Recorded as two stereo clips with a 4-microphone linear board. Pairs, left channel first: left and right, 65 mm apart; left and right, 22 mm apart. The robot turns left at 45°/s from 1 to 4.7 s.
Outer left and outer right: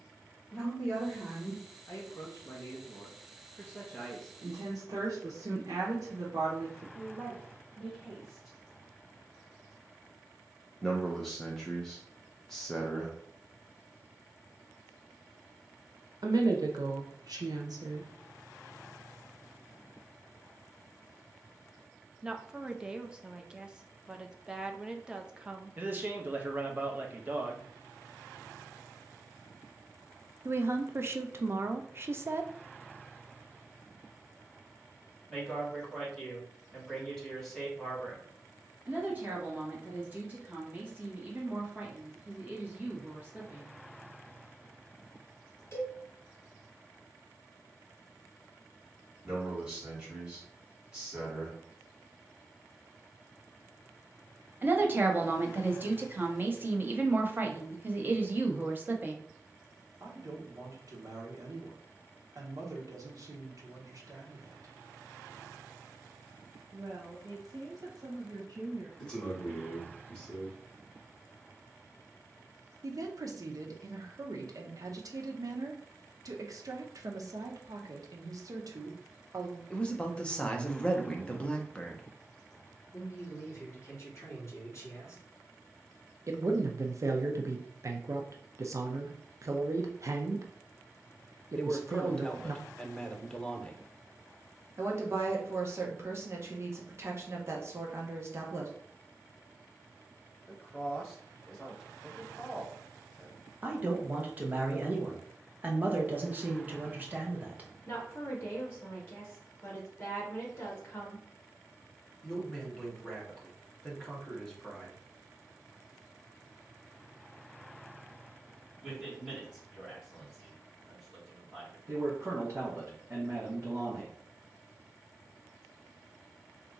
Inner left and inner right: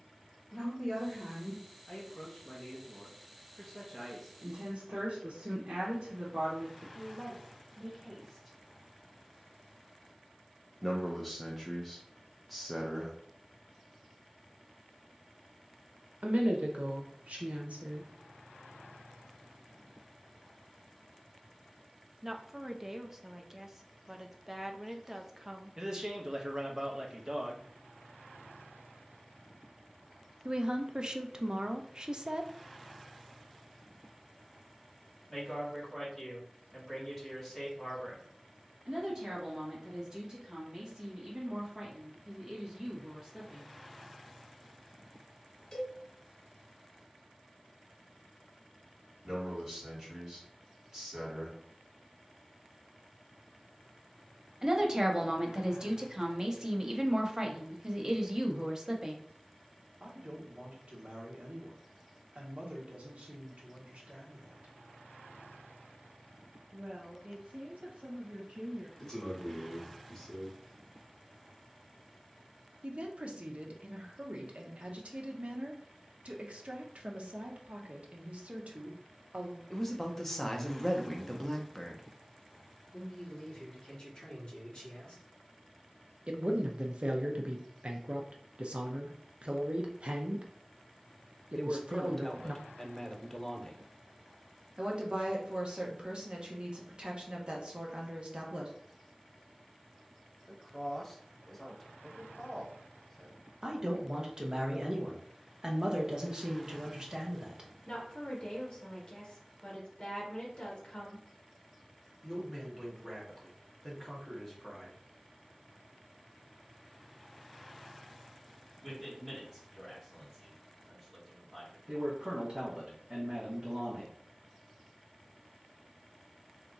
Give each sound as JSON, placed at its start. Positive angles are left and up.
{"t": 0.5, "sound": "a woman speaking", "side_deg": 0, "distance_m": 1.8}
{"t": 1.9, "sound": "a man speaking", "azimuth_deg": 120, "distance_m": 0.8}
{"t": 4.4, "sound": "a woman speaking", "side_deg": -60, "distance_m": 1.1}
{"t": 7.0, "sound": "a woman speaking", "side_deg": 0, "distance_m": 1.6}
{"t": 10.8, "sound": "a man speaking", "side_deg": 5, "distance_m": 0.6}
{"t": 16.2, "sound": "a woman speaking", "side_deg": -85, "distance_m": 1.1}
{"t": 22.2, "sound": "a woman speaking", "side_deg": -10, "distance_m": 0.6}
{"t": 25.8, "sound": "a man speaking", "side_deg": -25, "distance_m": 0.9}
{"t": 30.4, "sound": "a woman speaking", "side_deg": -40, "distance_m": 0.5}
{"t": 35.3, "sound": "a man speaking", "side_deg": 5, "distance_m": 2.5}
{"t": 38.9, "sound": "a woman speaking", "side_deg": -25, "distance_m": 1.6}
{"t": 45.7, "sound": "a cowbell", "side_deg": 40, "distance_m": 2.5}
{"t": 49.2, "sound": "a man speaking", "side_deg": -15, "distance_m": 2.5}
{"t": 54.6, "sound": "a woman speaking", "side_deg": -30, "distance_m": 0.7}
{"t": 60.0, "sound": "a man speaking", "side_deg": -60, "distance_m": 1.4}
{"t": 66.7, "sound": "a woman speaking", "side_deg": -85, "distance_m": 1.3}
{"t": 69.0, "sound": "a man speaking", "side_deg": 15, "distance_m": 2.5}
{"t": 72.8, "sound": "a woman speaking", "side_deg": -65, "distance_m": 0.8}
{"t": 79.7, "sound": "a man speaking", "side_deg": 15, "distance_m": 0.8}
{"t": 82.9, "sound": "a man speaking", "side_deg": 45, "distance_m": 2.0}
{"t": 86.3, "sound": "a man speaking", "side_deg": -55, "distance_m": 0.6}
{"t": 91.5, "sound": "a man speaking", "side_deg": 15, "distance_m": 0.7}
{"t": 94.8, "sound": "a woman speaking", "side_deg": -45, "distance_m": 1.0}
{"t": 100.5, "sound": "a man speaking", "side_deg": 5, "distance_m": 0.8}
{"t": 103.6, "sound": "a man speaking", "side_deg": -30, "distance_m": 1.0}
{"t": 107.8, "sound": "a woman speaking", "side_deg": 35, "distance_m": 1.5}
{"t": 112.2, "sound": "a man speaking", "side_deg": 10, "distance_m": 1.5}
{"t": 118.8, "sound": "a man speaking", "side_deg": -10, "distance_m": 2.5}
{"t": 121.9, "sound": "a man speaking", "side_deg": -40, "distance_m": 1.2}